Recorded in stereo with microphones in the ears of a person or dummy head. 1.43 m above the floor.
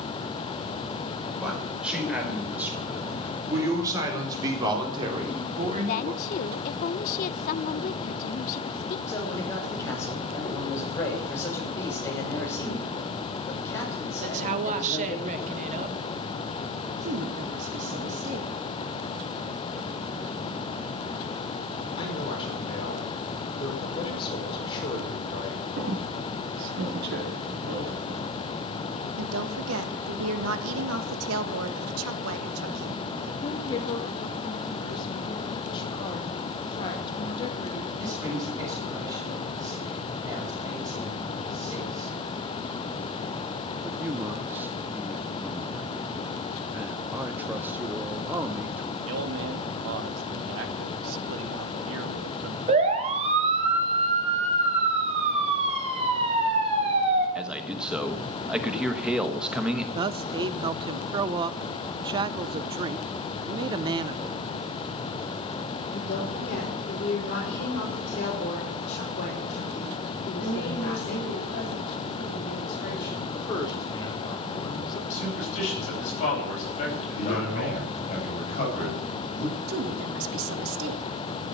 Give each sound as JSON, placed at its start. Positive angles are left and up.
{"t": 1.4, "sound": "a man speaking", "side_deg": -5, "distance_m": 5.5}
{"t": 5.8, "sound": "a woman speaking", "side_deg": 55, "distance_m": 0.7}
{"t": 9.1, "sound": "a man speaking", "side_deg": 15, "distance_m": 6.5}
{"t": 14.2, "sound": "a woman speaking", "side_deg": -40, "distance_m": 1.6}
{"t": 17.0, "sound": "a woman speaking", "side_deg": -40, "distance_m": 2.5}
{"t": 21.9, "sound": "a man speaking", "side_deg": 30, "distance_m": 5.5}
{"t": 25.8, "sound": "a squeak", "side_deg": -65, "distance_m": 4.5}
{"t": 29.2, "sound": "a woman speaking", "side_deg": -80, "distance_m": 1.9}
{"t": 33.4, "sound": "a woman speaking", "side_deg": 30, "distance_m": 2.0}
{"t": 38.0, "sound": "a man speaking", "side_deg": -15, "distance_m": 7.0}
{"t": 43.8, "sound": "a man speaking", "side_deg": -10, "distance_m": 0.6}
{"t": 49.0, "sound": "a man speaking", "side_deg": -75, "distance_m": 1.8}
{"t": 52.7, "sound": "a siren", "side_deg": -35, "distance_m": 2.0}
{"t": 57.4, "sound": "a man speaking", "side_deg": -5, "distance_m": 1.4}
{"t": 60.0, "sound": "a man speaking", "side_deg": -25, "distance_m": 0.5}
{"t": 65.9, "sound": "a woman speaking", "side_deg": 40, "distance_m": 5.0}
{"t": 70.3, "sound": "a woman speaking", "side_deg": 60, "distance_m": 7.5}
{"t": 73.3, "sound": "a man speaking", "side_deg": 30, "distance_m": 3.5}
{"t": 75.1, "sound": "a man speaking", "side_deg": 45, "distance_m": 9.5}
{"t": 77.2, "sound": "a man speaking", "side_deg": 40, "distance_m": 8.5}
{"t": 79.7, "sound": "a woman speaking", "side_deg": -75, "distance_m": 1.9}